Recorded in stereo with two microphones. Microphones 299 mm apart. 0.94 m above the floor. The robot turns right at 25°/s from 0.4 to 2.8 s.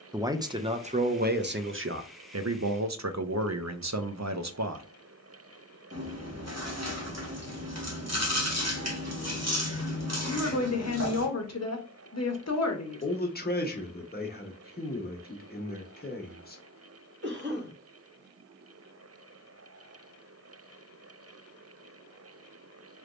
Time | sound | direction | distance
0.1 | a man speaking | 165° right | 0.5 m
5.9 | chewing | 60° right (ahead or behind) | 1.0 m
10.3 | a woman speaking | 60° left (ahead or behind) | 0.9 m
13.0 | a man speaking | 30° left (ahead or behind) | 1.1 m
17.2 | a cough | 40° right (ahead or behind) | 1.7 m